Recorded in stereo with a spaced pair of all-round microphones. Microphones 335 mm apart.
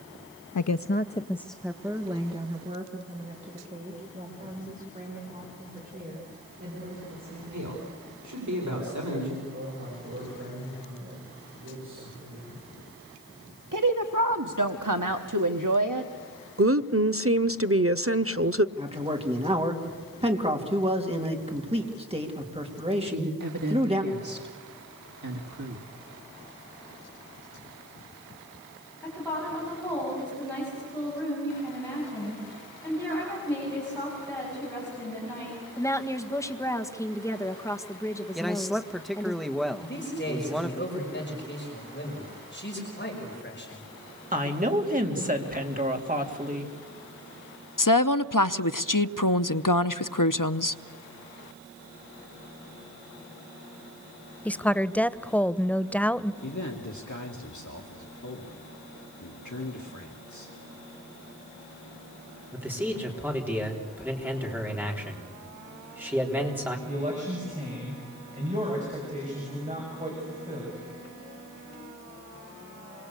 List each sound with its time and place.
0.6 s a woman speaking: 75° left (ahead or behind), 0.5 m; by 7.4 s 30° right (ahead or behind), 6 m
7.5 s a man speaking: 65° right (ahead or behind), 5.5 m
9.5 s a man speaking: 40° right (ahead or behind), 8 m
13.7 s a woman speaking: 75° right (ahead or behind), 1.2 m
16.6 s a woman speaking: 45° right (ahead or behind), 0.8 m
18.8 s a man speaking: 20° right (ahead or behind), 3 m
23.0 s a woman speaking: 70° right (ahead or behind), 1.9 m
29.0 s a woman speaking: 5° left (ahead or behind), 9.5 m
35.8 s a woman speaking: 10° left (ahead or behind), 1.7 m
38.4 s a man speaking: centre (ahead or behind), 1.4 m
39.8 s a man speaking: 35° left (ahead or behind), 5.5 m
44.3 s a woman speaking: 25° right (ahead or behind), 3 m
47.8 s a woman speaking: 80° left, 0.7 m
54.5 s a woman speaking: 5° left (ahead or behind), 0.6 m
56.4 s a man speaking: 65° left (ahead or behind), 2 m
62.5 s a man speaking: 5° right (ahead or behind), 4 m
66.9 s a man speaking: 25° right (ahead or behind), 7 m